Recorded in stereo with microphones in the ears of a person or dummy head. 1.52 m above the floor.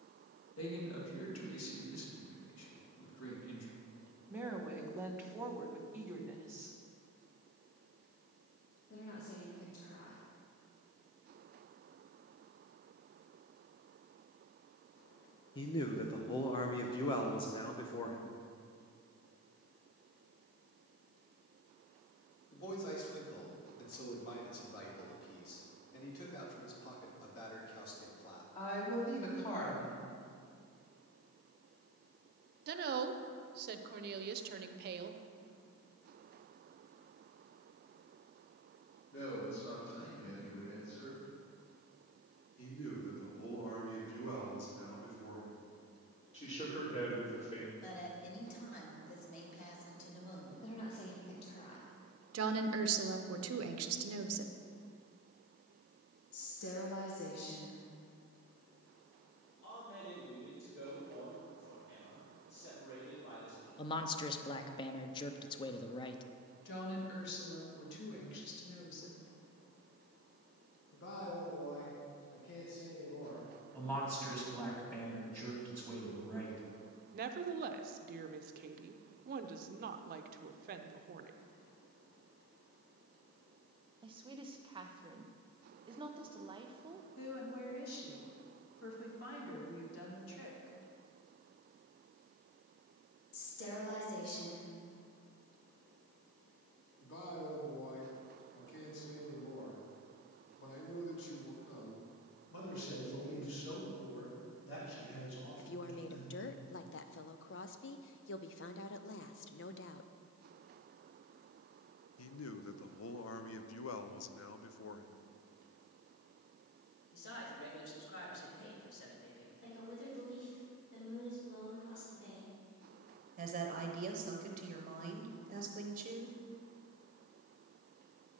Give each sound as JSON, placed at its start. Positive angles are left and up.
{"t": 0.6, "sound": "a man speaking", "side_deg": 90, "distance_m": 2.5}
{"t": 4.3, "sound": "a woman speaking", "side_deg": -10, "distance_m": 1.1}
{"t": 8.9, "sound": "a woman speaking", "side_deg": 65, "distance_m": 2.0}
{"t": 15.6, "sound": "a man speaking", "side_deg": 25, "distance_m": 0.6}
{"t": 22.5, "sound": "a man speaking", "side_deg": 65, "distance_m": 2.0}
{"t": 28.6, "sound": "a woman speaking", "side_deg": 40, "distance_m": 2.5}
{"t": 32.7, "sound": "a woman speaking", "side_deg": -55, "distance_m": 0.7}
{"t": 39.1, "sound": "a man speaking", "side_deg": 75, "distance_m": 3.5}
{"t": 42.6, "sound": "a man speaking", "side_deg": 85, "distance_m": 3.0}
{"t": 46.3, "sound": "a man speaking", "side_deg": 35, "distance_m": 2.5}
{"t": 47.8, "sound": "a woman speaking", "side_deg": 45, "distance_m": 1.5}
{"t": 50.6, "sound": "a woman speaking", "side_deg": 35, "distance_m": 0.9}
{"t": 52.3, "sound": "a woman speaking", "side_deg": -80, "distance_m": 0.8}
{"t": 56.3, "sound": "a woman speaking", "side_deg": 70, "distance_m": 1.0}
{"t": 59.6, "sound": "a man speaking", "side_deg": 60, "distance_m": 2.5}
{"t": 63.8, "sound": "a man speaking", "side_deg": 25, "distance_m": 0.7}
{"t": 66.7, "sound": "a woman speaking", "side_deg": 70, "distance_m": 2.5}
{"t": 70.9, "sound": "a man speaking", "side_deg": 70, "distance_m": 1.6}
{"t": 73.7, "sound": "a man speaking", "side_deg": 10, "distance_m": 2.5}
{"t": 77.1, "sound": "a woman speaking", "side_deg": -55, "distance_m": 0.7}
{"t": 84.0, "sound": "a woman speaking", "side_deg": -25, "distance_m": 0.7}
{"t": 87.2, "sound": "a woman speaking", "side_deg": 85, "distance_m": 2.5}
{"t": 93.3, "sound": "a woman speaking", "side_deg": 65, "distance_m": 3.0}
{"t": 97.0, "sound": "a man speaking", "side_deg": 70, "distance_m": 2.5}
{"t": 102.5, "sound": "a man speaking", "side_deg": 85, "distance_m": 3.5}
{"t": 105.6, "sound": "a woman speaking", "side_deg": 65, "distance_m": 0.6}
{"t": 112.2, "sound": "a man speaking", "side_deg": 85, "distance_m": 0.6}
{"t": 117.1, "sound": "a man speaking", "side_deg": 75, "distance_m": 2.5}
{"t": 119.6, "sound": "a woman speaking", "side_deg": 60, "distance_m": 4.0}
{"t": 123.4, "sound": "a woman speaking", "side_deg": -45, "distance_m": 0.8}